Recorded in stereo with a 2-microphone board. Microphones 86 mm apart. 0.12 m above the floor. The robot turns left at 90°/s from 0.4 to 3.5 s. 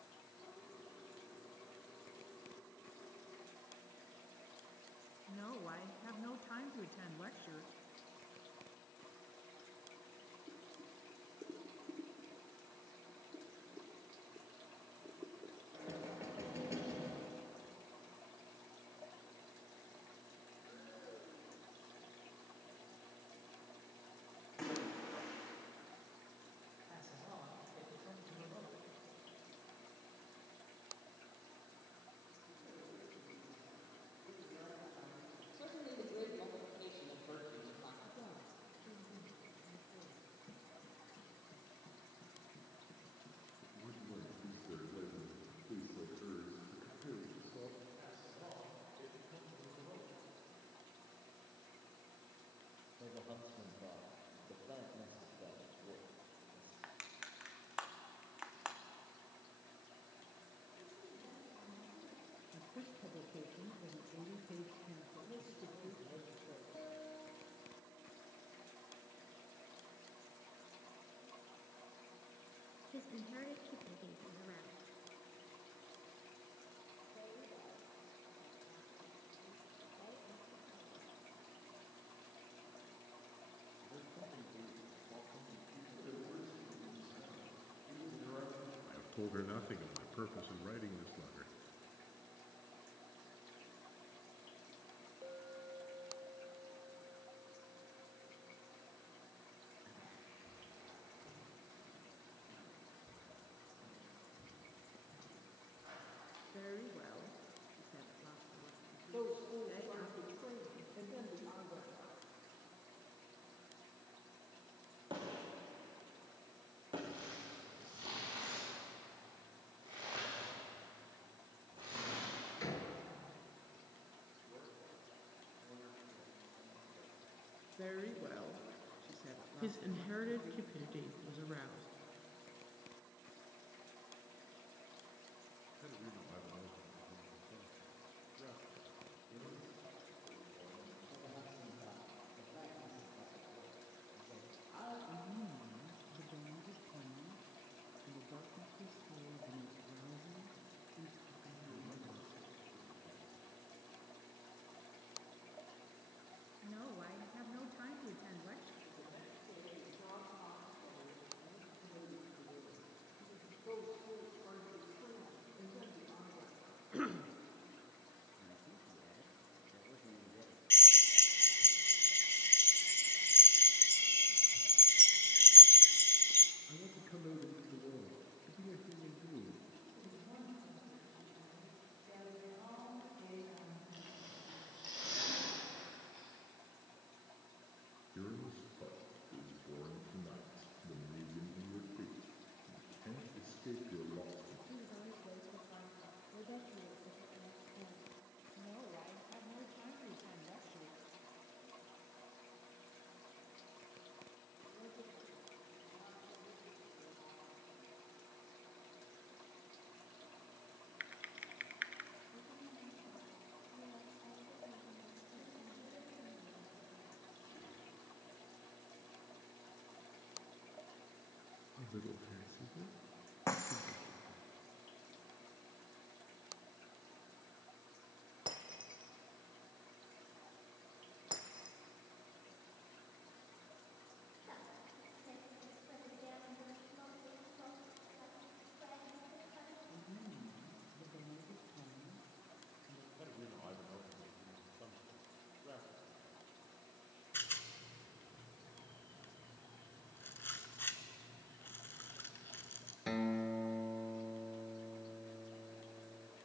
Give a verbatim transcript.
No, I have no time to attend lectures. Certainly the great multiplication of virtues is not done. Would you like to be served as a place like hers to compare with yourself? Pass it on if it comes to the road. So the huntsman thought, the plant next to that is work. The first publication is an eighty-page pamphlet. This is the truth as it goes. His inherited stupidities was aroused. Very well, said Prosper Rockley. Lay out the case. I heard something brief about something people did words for me in sound. He was interrupted. I have told her nothing of my purpose in writing this letter. Very well, he said at last reluctantly. Those fools tried to betray me, and then beyond their time. Very well, she said at last. His inherited cupidity was aroused. Katerina Ivanovna is in consumption. Rapid decline. During this talk, please, Warden, said the huntsman thought, the plant must have got its work. He said, I... And meanwhile, the band was playing, and the darkness was full of the most rousing, intoxicating... Remember ourselves should remain. No, I have no time to attend lectures. The next day, John Oxford unexcluded to the door. Those fools tried to betray me, and then beyond their time. And I think he added, they're working together. I want to come out into the world, to be a human being. It is one comfort, she added, gathering all her gay elements. Hero's Hut is born tonight, the maiden in your fate. You can't escape your lot. He was on his way to the front hall, where Betsy was with her Aunt Anne. No, I have no time to attend lectures. You're difficult. I cannot so listen to your lies. You can have my fly. Yes, all the evenings. You can share it with me after that. A little fancy work? And meanwhile, the band was playing, and the... Katerina Ivanovna is in consumption. Rapid decline.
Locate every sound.
5.3 s a woman speaking: 30° left (ahead or behind), 1.2 m
10.5 s boiling: 30° right (ahead or behind), 1.9 m
15.7 s knocking: 40° right (ahead or behind), 2.5 m
20.6 s breathing: 35° left (ahead or behind), 2 m
24.6 s a splash: 5° left (ahead or behind), 7 m
26.9 s a man speaking: 30° right (ahead or behind), 5 m
32.5 s a man speaking: 35° right (ahead or behind), 6.5 m
35.5 s a man speaking: 55° left (ahead or behind), 5 m
38.0 s a woman speaking: 40° left (ahead or behind), 3 m
40.5 s footsteps: 35° left (ahead or behind), 0.8 m; by 43.4 s 80° left, 5 m
43.6 s a man speaking: 25° left (ahead or behind), 4.5 m
47.9 s a man speaking: 55° right (ahead or behind), 9 m
53.0 s a man speaking: 20° right (ahead or behind), 3.5 m
56.8 s crushing: 10° right (ahead or behind), 1.3 m
60.8 s a woman speaking: 55° right (ahead or behind), 10 m
62.5 s a woman speaking: 10° right (ahead or behind), 2 m
65.2 s a man speaking: 10° left (ahead or behind), 3.5 m
66.7 s a guitar: 45° left (ahead or behind), 3.5 m
72.9 s a woman speaking: 30° left (ahead or behind), 1.5 m
77.1 s a woman speaking: 55° left (ahead or behind), 3 m
83.8 s a man speaking: 30° right (ahead or behind), 3 m
85.7 s a man speaking: 15° right (ahead or behind), 9.5 m
88.9 s a man speaking: 25° left (ahead or behind), 1.2 m
95.2 s a clink: 40° right (ahead or behind), 1.8 m
99.9 s footsteps: 30° right (ahead or behind), 7 m; by 106.4 s 60° right (ahead or behind), 7.5 m
106.5 s a woman speaking: 25° left (ahead or behind), 1.8 m
109.1 s a woman speaking: 20° right (ahead or behind), 3.5 m
115.1 s a gunshot: 75° right (ahead or behind), 4.5 m
117.1 s crumpling: 70° right (ahead or behind), 8.5 m
122.6 s a door slam: 45° left (ahead or behind), 1.8 m
124.3 s a man speaking: 35° right (ahead or behind), 9 m
127.8 s a woman speaking: centre (ahead or behind), 1.7 m
129.6 s a woman speaking: 10° right (ahead or behind), 1.3 m
135.8 s a man speaking: 15° right (ahead or behind), 2 m
139.3 s a man speaking: 60° right (ahead or behind), 8.5 m
141.1 s a man speaking: 5° right (ahead or behind), 4.5 m
145.1 s a woman speaking: 40° right (ahead or behind), 1.3 m
151.4 s a man speaking: 25° right (ahead or behind), 7.5 m
156.6 s a woman speaking: 25° right (ahead or behind), 1.4 m
158.8 s a woman speaking: 75° left (ahead or behind), 6 m
161.4 s a man speaking: 75° left (ahead or behind), 6.5 m
163.7 s a woman speaking: 5° left (ahead or behind), 4.5 m
166.9 s a cough: 15° right (ahead or behind), 1.0 m
168.4 s a man speaking: 30° left (ahead or behind), 1.7 m
170.7 s a drill: 30° left (ahead or behind), 0.7 m
176.7 s a man speaking: 25° left (ahead or behind), 2 m
179.8 s a woman speaking: 50° right (ahead or behind), 10 m
183.9 s tearing paper: 55° right (ahead or behind), 9.5 m
188.2 s a man speaking: 15° left (ahead or behind), 1.9 m
194.7 s a woman speaking: 55° left (ahead or behind), 2 m
198.6 s a woman speaking: 5° right (ahead or behind), 2 m
204.7 s a woman speaking: 75° left (ahead or behind), 4.5 m
211.0 s typing on a keyboard: 20° right (ahead or behind), 0.6 m
212.3 s a woman speaking: 30° left (ahead or behind), 3 m
215.4 s a woman speaking: 45° right (ahead or behind), 8 m
217.4 s whispering: 40° left (ahead or behind), 3 m
221.8 s a man speaking: 30° left (ahead or behind), 1.4 m
223.5 s breaking glass: 35° left (ahead or behind), 1.7 m
228.5 s breaking glass: 80° right, 1.4 m
234.5 s a woman speaking: 15° right (ahead or behind), 8 m
239.9 s a woman speaking: 70° left (ahead or behind), 3.5 m
243.2 s a man speaking: 20° right (ahead or behind), 3 m
247.3 s a rattle: 30° left (ahead or behind), 0.9 m
253.1 s a guitar: centre (ahead or behind), 1.4 m